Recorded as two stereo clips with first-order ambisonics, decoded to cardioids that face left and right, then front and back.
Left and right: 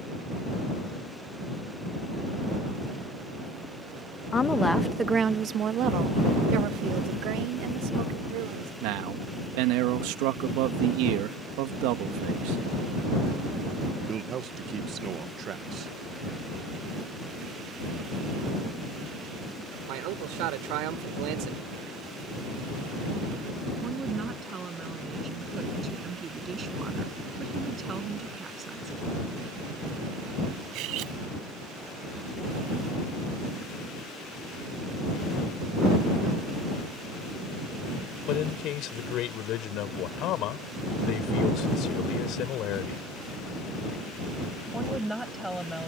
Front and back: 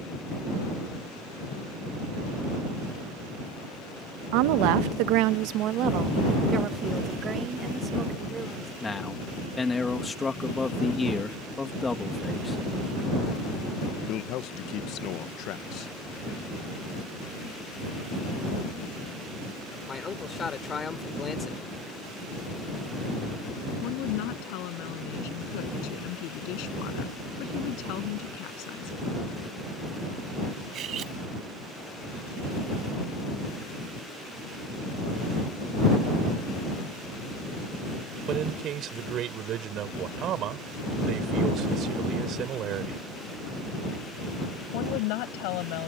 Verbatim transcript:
On the left, the ground was more level. There were fields of grain and the smoking ruins. Now, an arrow struck above the ear of Doubleface. Build house to keep snow off tracks. My uncle shot a triumphant glance at me. One would not tell a Melanesian cook to empty the dishwater, but he would tell him to capsize it. But in the case of the great religion of Gautama, they feel sincerely a similarity. One would not tell a Melanesian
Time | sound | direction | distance
4.3 | a woman speaking | 160° left | ?
8.8 | a man speaking | 75° right | ?
14.1 | a man speaking | 35° right | ?
19.9 | a man speaking | 70° right | ?
23.8 | a woman speaking | 25° right | ?
30.7 | cutlery clinking | 125° right | ?
38.3 | a man speaking | 130° left | ?
44.7 | a woman speaking | 5° right | ?